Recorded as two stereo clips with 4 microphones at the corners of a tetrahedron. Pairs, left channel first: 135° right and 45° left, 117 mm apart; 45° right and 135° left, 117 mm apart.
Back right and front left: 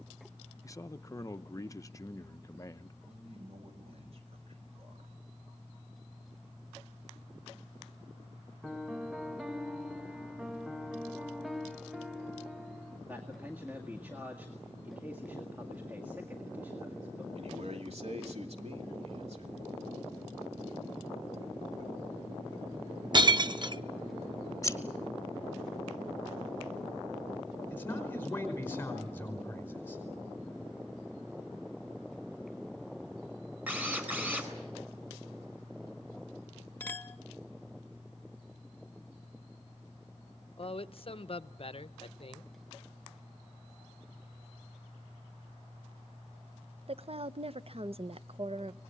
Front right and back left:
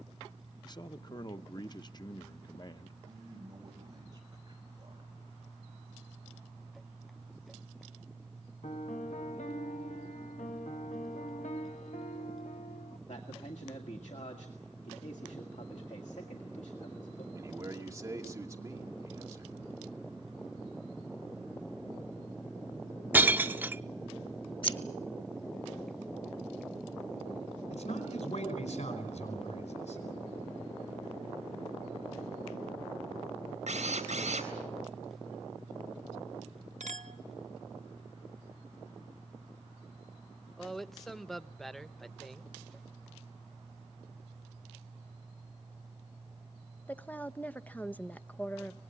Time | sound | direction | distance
0.6 | a man speaking | 80° right | 0.7 m
3.0 | a man speaking | 80° left | 5 m
8.6 | a piano | 45° right | 0.7 m
13.1 | a man speaking | 30° right | 2.0 m
17.4 | a man speaking | 70° left | 2.5 m
23.1 | breaking glass | 65° left | 0.6 m
24.6 | scissors | 80° right | 1.2 m
27.7 | a man speaking | 60° right | 5 m
33.7 | a drill | 120° left | 4 m
36.8 | a clink | 150° left | 0.9 m
40.6 | a man speaking | 135° right | 0.6 m
46.9 | a woman speaking | 30° left | 0.5 m